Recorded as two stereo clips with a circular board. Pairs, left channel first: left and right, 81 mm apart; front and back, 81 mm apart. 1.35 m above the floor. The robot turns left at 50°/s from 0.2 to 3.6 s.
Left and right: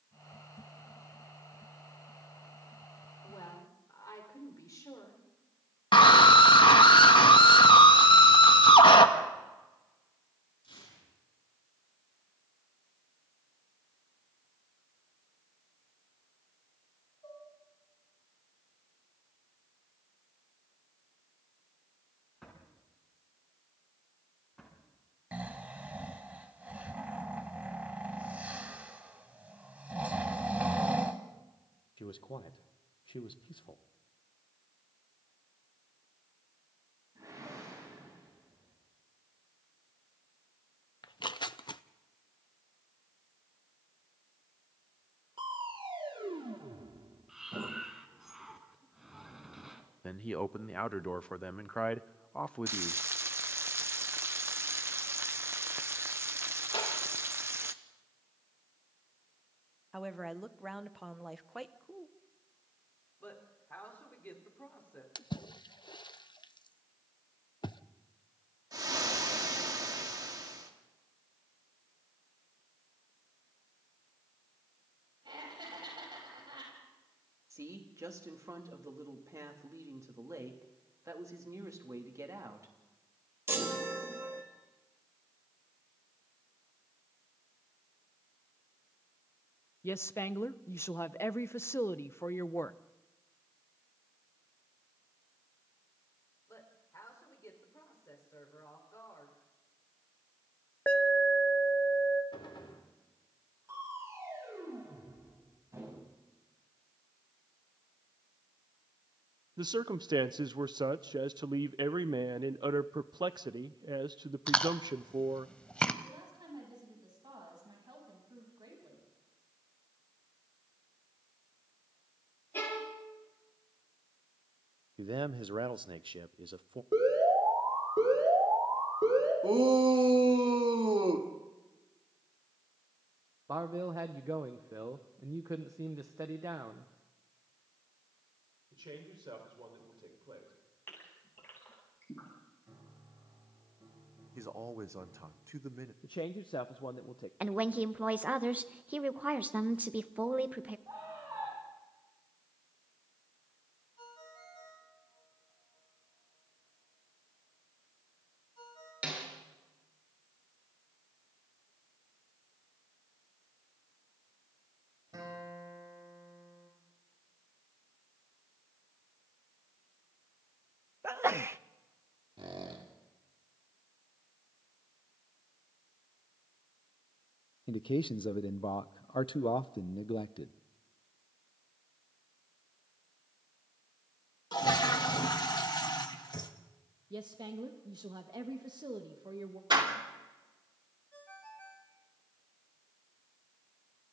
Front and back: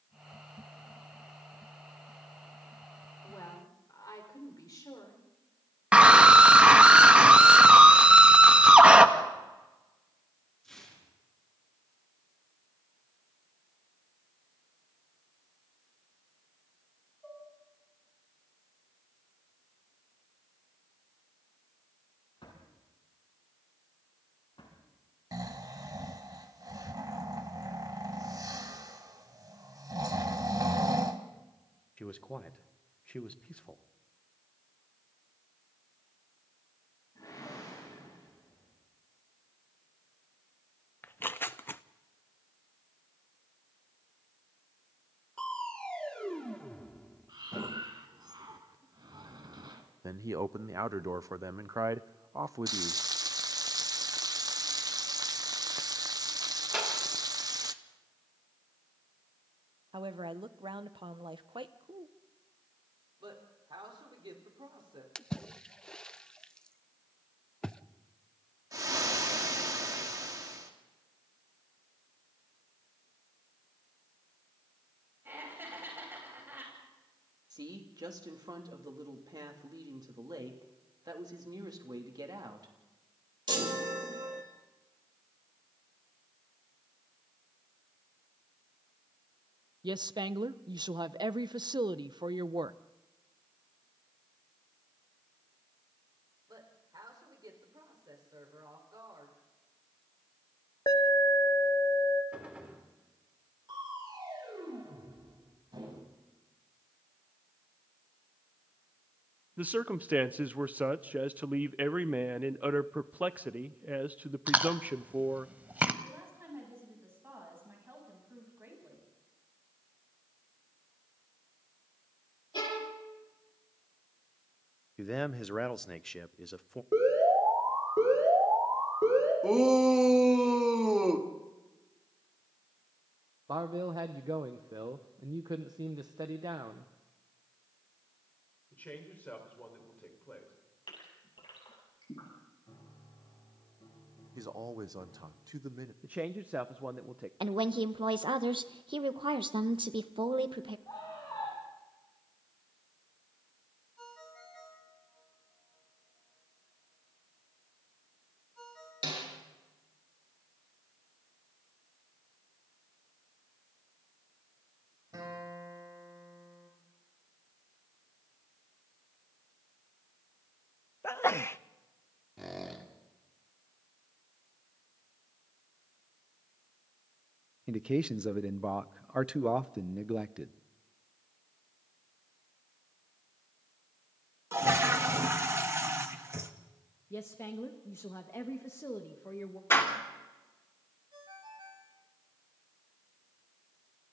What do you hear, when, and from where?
3.2 s a woman speaking: 60° left, 4.5 m; by 5.2 s 45° left, 4.5 m
5.9 s a scream: 105° left, 2 m
10.6 s tearing paper: 85° left, 8.5 m
17.2 s dishes clattering: 85° left, 7 m
22.4 s a drawer: 5° left, 8 m
25.3 s snoring: 155° right, 1.7 m
32.0 s a man speaking: 75° left, 1.1 m
37.1 s a whoosh: 45° right, 8.5 m
41.0 s tearing paper: 65° left, 0.5 m
45.4 s crushing: 80° right, 1.9 m
47.3 s breathing: 175° right, 2 m
50.0 s a man speaking: 160° left, 0.5 m
52.7 s frying: 145° right, 0.8 m
56.7 s a clap: 100° left, 9.5 m
59.9 s a woman speaking: straight behind, 1.0 m
63.2 s a woman speaking: 160° left, 4 m
65.2 s a splash: 80° left, 0.6 m
68.7 s frying: 135° right, 2 m
75.2 s laughter: 115° right, 9.5 m
77.5 s a woman speaking: 140° right, 3 m
83.5 s a chime: 150° right, 3 m
89.8 s a woman speaking: 150° left, 0.7 m
96.5 s a woman speaking: 140° left, 4.5 m
100.9 s an alarm: 20° left, 1.7 m
102.3 s a gunshot: 105° left, 3 m
103.7 s crushing: 145° right, 8.5 m
109.6 s a man speaking: 110° right, 0.7 m
114.5 s chewing: 145° left, 1.2 m
116.0 s a woman speaking: 115° right, 8.5 m
122.5 s a violin: 25° left, 8.5 m
125.0 s a man speaking: 85° right, 0.5 m
126.9 s an alarm: 125° right, 5 m
129.4 s a shout: 95° right, 2.5 m
133.5 s a man speaking: 140° right, 1.0 m
138.7 s a man speaking: 70° right, 4.5 m
140.9 s a gasp: 25° left, 9 m
142.7 s a piano: 35° right, 7 m
144.3 s a man speaking: 140° right, 0.9 m
146.0 s a man speaking: 110° left, 0.6 m
147.4 s a woman speaking: 160° right, 1.0 m
150.9 s a scream: 40° right, 10 m
154.0 s a ringtone: 80° left, 6 m
159.0 s a snare drum: 165° right, 7.5 m
165.1 s a guitar: 135° right, 7 m
171.0 s a sneeze: 45° right, 0.6 m
172.4 s a squeak: 90° right, 2.5 m
177.7 s a man speaking: 100° left, 0.5 m
184.5 s a toilet flushing: 125° left, 1.5 m
187.1 s a woman speaking: 60° right, 1.4 m
189.7 s a door slam: 60° right, 3 m
191.1 s a ringtone: 160° left, 5.5 m